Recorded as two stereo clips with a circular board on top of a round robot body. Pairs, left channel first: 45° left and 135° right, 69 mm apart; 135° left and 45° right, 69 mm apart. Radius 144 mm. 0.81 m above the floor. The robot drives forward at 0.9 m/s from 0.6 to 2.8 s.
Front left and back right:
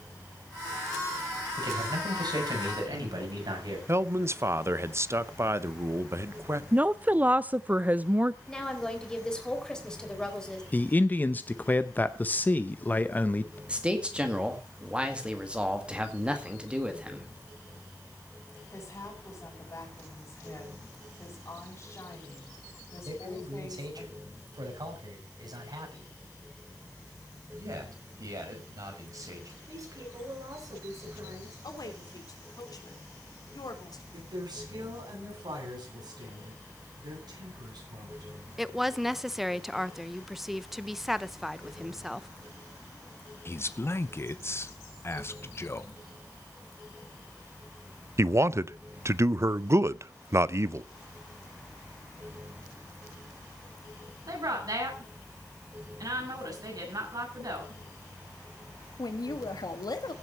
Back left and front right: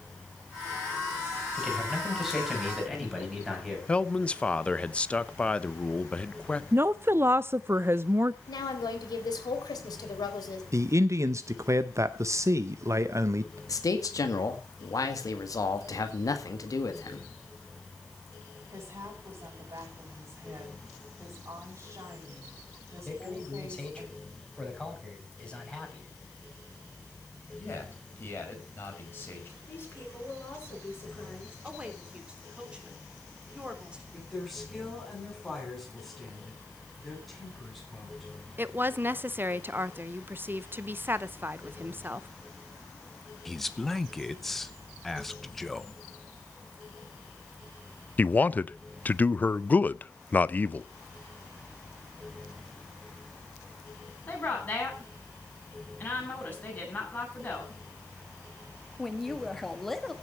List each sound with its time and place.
1.6 s a man speaking: 130° right, 6 m; by 3.8 s 140° right, 7 m
3.9 s a man speaking: 160° right, 1.0 m
6.7 s a woman speaking: 80° right, 0.5 m
8.5 s a woman speaking: 125° left, 3.5 m
10.7 s a man speaking: 15° right, 0.8 m
13.7 s a man speaking: 155° left, 1.9 m
18.7 s a woman speaking: 5° right, 5.5 m
23.1 s a man speaking: 150° right, 6 m
27.6 s a man speaking: 170° right, 5 m
29.7 s a woman speaking: 170° right, 9.5 m
31.6 s a woman speaking: 30° left, 3.5 m
34.1 s a woman speaking: 135° right, 8.5 m
38.6 s a woman speaking: 50° right, 1.0 m
43.5 s a man speaking: 50° left, 1.1 m
48.2 s a man speaking: 165° right, 0.6 m
54.3 s a woman speaking: 160° right, 8.5 m
59.0 s a woman speaking: 50° left, 1.6 m